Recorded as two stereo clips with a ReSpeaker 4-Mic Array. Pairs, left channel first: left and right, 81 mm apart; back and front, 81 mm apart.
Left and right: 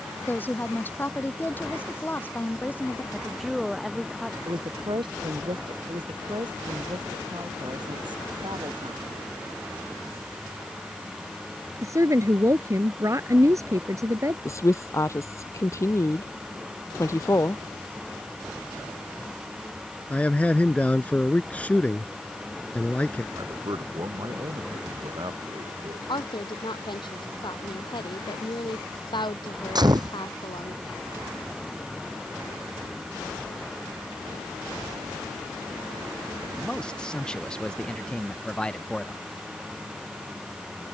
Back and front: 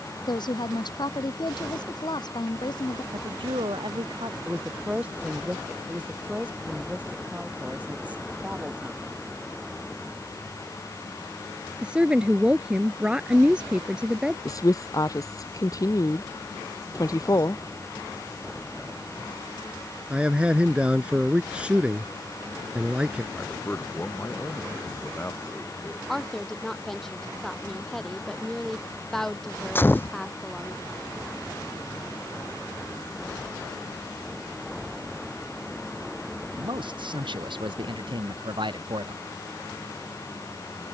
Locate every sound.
0.3 s a woman speaking: 155° left
3.1 s a woman speaking: straight ahead
4.5 s a woman speaking: 75° right
5.9 s a woman speaking: 75° right
11.8 s a woman speaking: 70° right
14.4 s a woman speaking: 140° left
20.1 s a man speaking: 50° left
23.3 s a man speaking: 120° right
26.1 s a woman speaking: 95° left
29.8 s a gunshot: 120° right
36.5 s a man speaking: 10° left